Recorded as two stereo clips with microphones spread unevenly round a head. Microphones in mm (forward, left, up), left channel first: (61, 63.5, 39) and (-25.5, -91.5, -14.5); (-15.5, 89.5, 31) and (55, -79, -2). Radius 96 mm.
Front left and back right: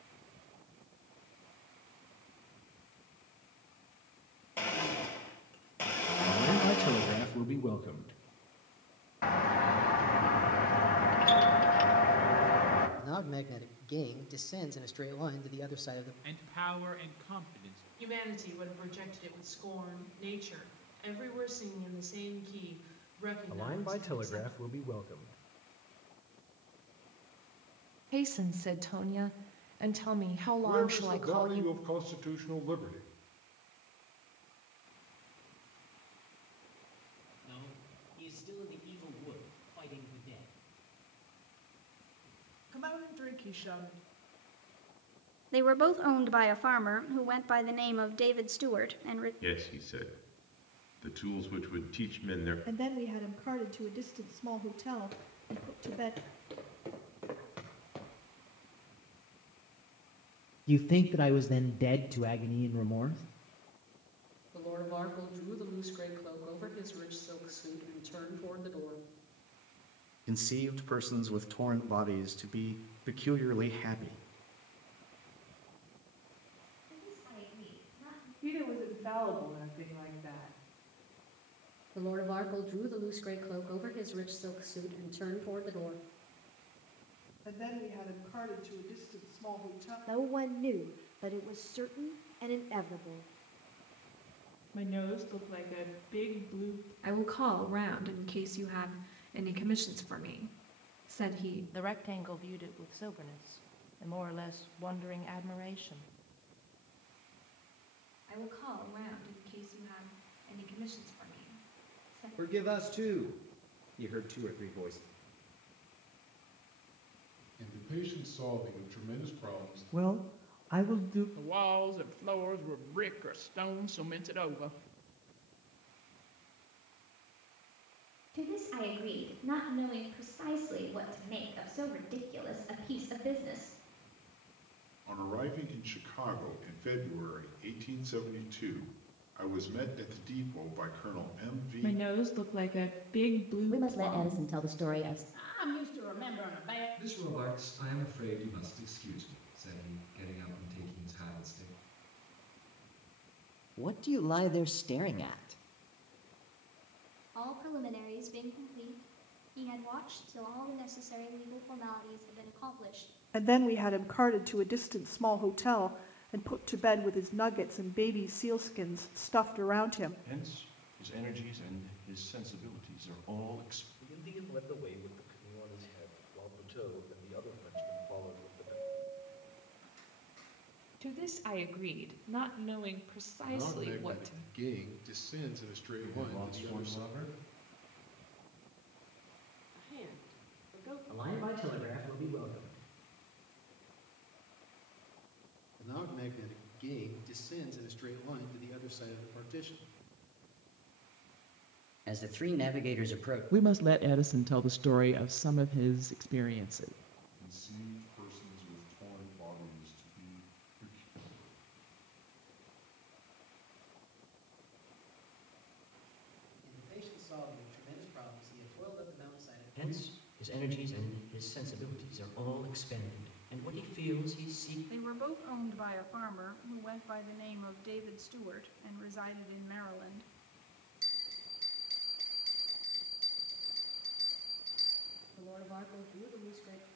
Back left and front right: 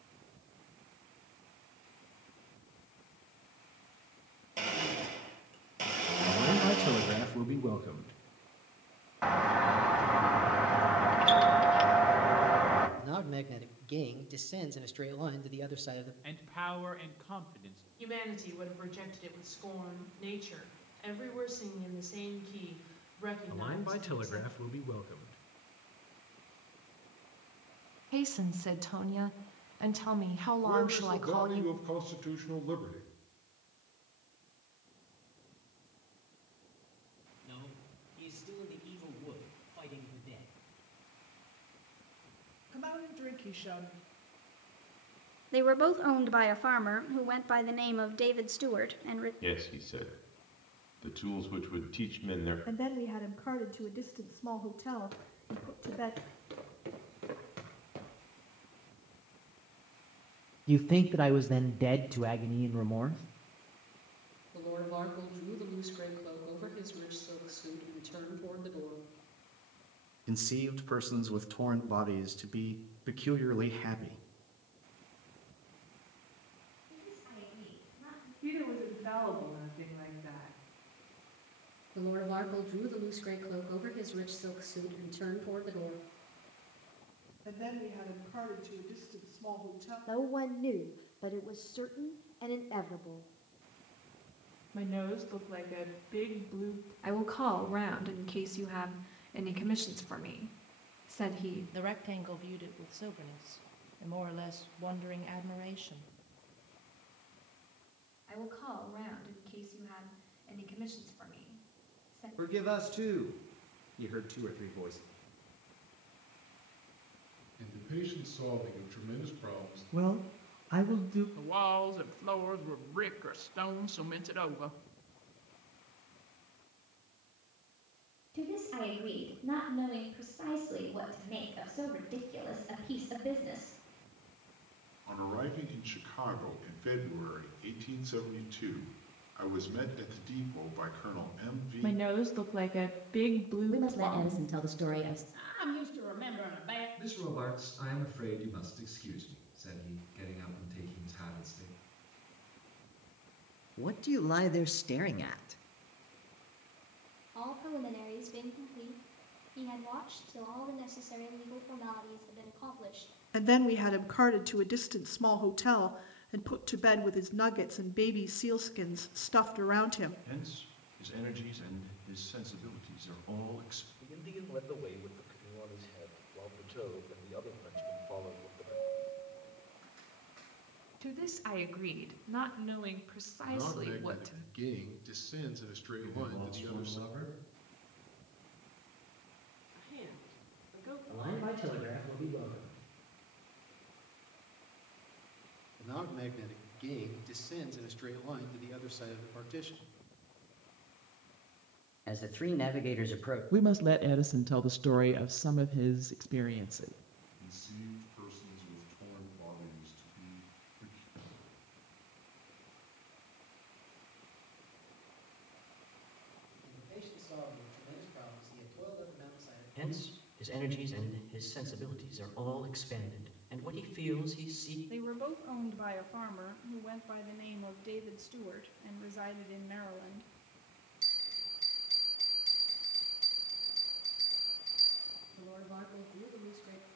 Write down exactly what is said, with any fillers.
Our telegraph will be welcomed. Now the magnetic gang descends in a straight line to the other side of the... And power and confidence. Humanity would have rejected it with scorn. Nature, everywhere singing in the same key, recognized... A line by telegraph will be welcomed. Hasten, said Tonya, and tell me, how long shall I call you... Where is the value of constitutional liberty? No, he is still in the evil wood, fighting the dead. Come out and drink, Hisham. They were both owned by a farmer who went by the name of David Stewart and... Re yes, he said. The tools which would teach men their... And then we had him carted to a distant small hotel and put to bed. You think that I was then dead to agony and remorse? The Lord of Arkle drew the loose grey cloak over his rich silk suit and turned toward the door. Conceived persons with torn bodies to be peculiarly happy. Peter was infallible in a thing like that. The Lord of Arkle drew the loose grey cloak over his rich silk suit and turned toward the door. And then we had him carted to a distant small hotel. No one knew, but it was certain and inevitable. My nose looked like a big blue... I will call round in case you have any commissions for me, said he. The rectangle viewed it with soberness, and more or less wondering admiration. I will call round in case you have any commissions for me, said... Forgive us too, he heard two or three voices. In the patient solving of tremendous problems... Well, I will do... The walls and floors were brick or stone cemented over. To this I agreed, not knowing precisely what to make of so ridiculous a piece of business. On arriving in Chicago in February eighteen seventy-two, I was met at the depot by Colonel M V My nose looked like a big blue... We must let Edison tell the story as... I'm used to remembering a bad... Miss Robarts, I am afraid you must excuse me, said he, getting up and taking his hat and stick. What do you lie there staring at? All preliminaries being complete, he had watched till all the necessary legal formalities had been accomplished. And then we had him carted to a distant small hotel and put to bed with his nuggets and baby sealskins stuffed around him. Hence, his energies and his sensibilities are all exp- The Indian led the way with the canoe on his head, while Plateau and the other Frenchmen followed with the... To this I agreed, not knowing precisely what... The non-magnetic gang descends in a straight line to the other side. A hand. A goat. A line by telegraph will be welcome. The non-magnetic gang descends in a straight line to the other side of the partition. As the three navigators approach... We must let Edison tell the story of some of his experiences. Conceived persons with torn bodies to be... In the patient solving of tremendous problems, he had toiled up the mountainside. Hence, his energies and his sensibilities are all expanded, and what he feels he seeks... They were both owned by a farmer who went by the name of David Stewart and resided in Maryland. The Lord of Arkle drew the loose grey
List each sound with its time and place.
4.6 s a blender: 20° right, 3 m
6.3 s a man speaking: 5° left, 1.6 m
9.2 s a doorbell: 15° left, 1.8 m
13.0 s a man speaking: 10° right, 1.1 m
16.2 s a man speaking: 160° right, 1.2 m
18.0 s a woman speaking: 160° right, 4 m
23.5 s a man speaking: 140° left, 0.9 m
28.1 s a woman speaking: 80° right, 1.0 m
30.6 s a man speaking: 105° right, 3.5 m
37.5 s a man speaking: 10° right, 4.5 m
42.7 s a woman speaking: 120° right, 2.5 m
45.5 s a woman speaking: 100° right, 0.8 m
49.4 s a man speaking: 50° left, 2.0 m
52.7 s a woman speaking: 165° right, 1.1 m
55.1 s footsteps: 75° right, 3 m; by 58.2 s 15° right, 3.5 m
60.7 s a man speaking: 15° left, 0.7 m
64.5 s a woman speaking: 20° right, 5.5 m
70.3 s a man speaking: 95° right, 1.3 m
76.9 s a woman speaking: 55° right, 9.5 m
78.4 s a woman speaking: 45° right, 4 m
82.0 s a woman speaking: 35° right, 2 m
87.5 s a woman speaking: 20° right, 4.5 m
90.1 s a woman speaking: 175° left, 0.9 m
94.7 s a woman speaking: 10° left, 3 m
97.0 s a woman speaking: 155° right, 1.6 m
101.7 s a woman speaking: 15° right, 1.4 m
108.3 s a woman speaking: 155° right, 4.5 m
112.4 s a man speaking: 75° right, 1.6 m
117.6 s a man speaking: 55° right, 8 m
119.9 s a man speaking: 30° right, 1.1 m
121.4 s a woman speaking: 75° right, 1.0 m
128.3 s a woman speaking: 130° right, 5.5 m
135.1 s a man speaking: 80° right, 3.5 m
141.8 s a woman speaking: 15° left, 1.7 m
143.7 s a woman speaking: 35° right, 1.5 m
145.3 s a woman speaking: 20° right, 6.5 m
147.0 s a man speaking: 155° right, 9 m
153.8 s a man speaking: 110° left, 0.7 m
157.3 s a woman speaking: 135° right, 3 m
163.3 s a woman speaking: 135° left, 0.7 m
170.2 s a man speaking: 75° right, 3 m
174.0 s a man speaking: 15° left, 5 m
177.7 s a chime: 70° right, 8.5 m
181.0 s a woman speaking: 60° right, 1.8 m
183.4 s a man speaking: 80° right, 2.5 m
186.0 s a man speaking: 50° right, 8.5 m
189.8 s a woman speaking: 50° right, 3.5 m
191.1 s a man speaking: 125° right, 4 m
195.8 s a man speaking: 20° left, 3 m
202.1 s a man speaking: 165° right, 1.6 m
203.5 s a woman speaking: 100° right, 0.5 m
207.4 s a man speaking: 75° right, 7 m
211.2 s a gunshot: 80° right, 4.5 m
216.6 s a man speaking: 120° right, 7 m
219.8 s a man speaking: 15° left, 5.5 m
224.9 s a woman speaking: 125° right, 1.6 m
231.0 s a bell: 75° right, 7 m
235.4 s a woman speaking: 25° right, 2.5 m